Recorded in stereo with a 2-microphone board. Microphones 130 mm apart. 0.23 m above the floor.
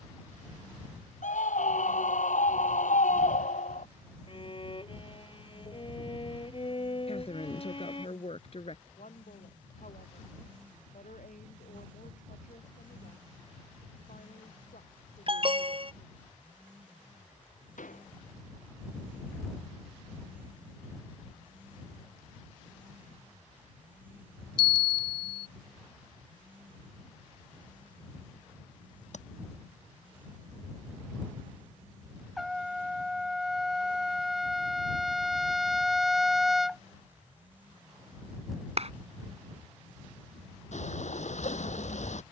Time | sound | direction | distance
1.2 | a scream | 75° left (ahead or behind) | ?
4.3 | a violin | 40° left (ahead or behind) | ?
7.1 | a woman speaking | 50° left (ahead or behind) | ?
9.0 | a woman speaking | 85° left | ?
15.3 | an alarm | 45° right (ahead or behind) | ?
17.8 | a door slam | 85° left | ?
24.6 | a bell | 35° left (ahead or behind) | ?
29.1 | tapping | 70° left (ahead or behind) | ?
32.4 | a trumpet | centre (ahead or behind) | ?
38.8 | a clap | 55° right (ahead or behind) | ?
40.7 | breathing | 65° left (ahead or behind) | ?